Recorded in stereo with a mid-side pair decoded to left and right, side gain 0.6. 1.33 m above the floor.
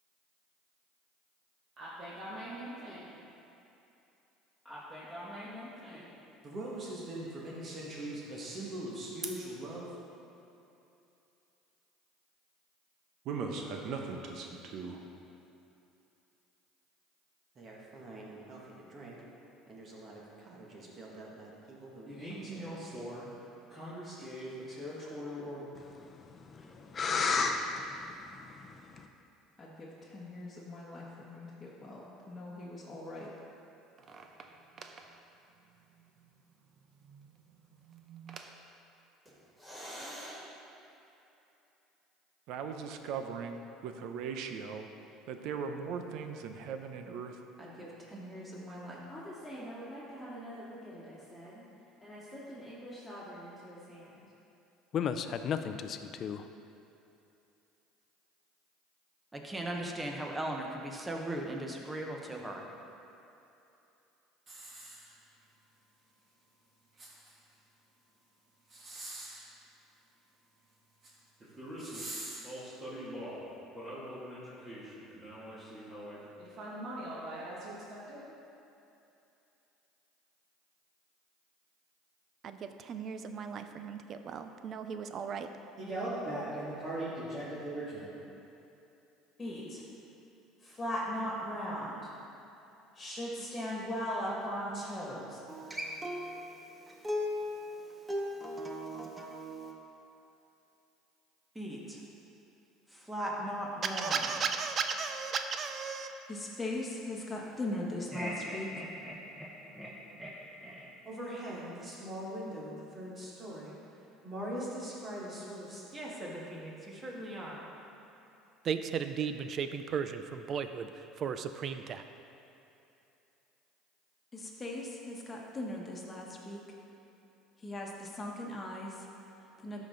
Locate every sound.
1.8 s a woman speaking: 45° right, 2.0 m
4.7 s a woman speaking: 10° right, 2.5 m
6.4 s a man speaking: 35° right, 1.9 m
9.2 s scissors: 35° right, 0.9 m
13.2 s a man speaking: 60° right, 0.9 m
17.6 s a man speaking: 40° right, 2 m
22.1 s a man speaking: 25° right, 2 m
25.8 s breathing: 35° left, 0.7 m
29.6 s a woman speaking: 20° left, 1.3 m
34.0 s a squeak: 40° right, 0.7 m
39.2 s a hiss: 10° right, 3 m
42.5 s a man speaking: 70° right, 0.7 m
47.6 s a woman speaking: 15° right, 2.5 m
49.1 s a woman speaking: 10° left, 2 m
54.9 s a man speaking: 50° left, 0.5 m
59.3 s a woman speaking: 15° right, 1.2 m
64.5 s a hiss: 40° right, 2.5 m
71.4 s a man speaking: 25° right, 2.5 m
76.4 s a woman speaking: 55° right, 2 m
82.4 s a woman speaking: 45° right, 0.5 m
85.8 s a man speaking: 35° right, 3 m
89.4 s a woman speaking: 20° left, 2 m
95.5 s a guitar: 10° right, 1.0 m
101.5 s a woman speaking: 10° right, 1.8 m
103.8 s a squeak: 40° right, 0.5 m
106.3 s a woman speaking: 10° left, 1.4 m
108.1 s laughter: 10° right, 1.5 m
111.0 s a woman speaking: 30° right, 3 m
115.9 s a woman speaking: 25° right, 2.0 m
118.7 s a man speaking: 45° right, 0.5 m
124.3 s a woman speaking: 25° left, 1.4 m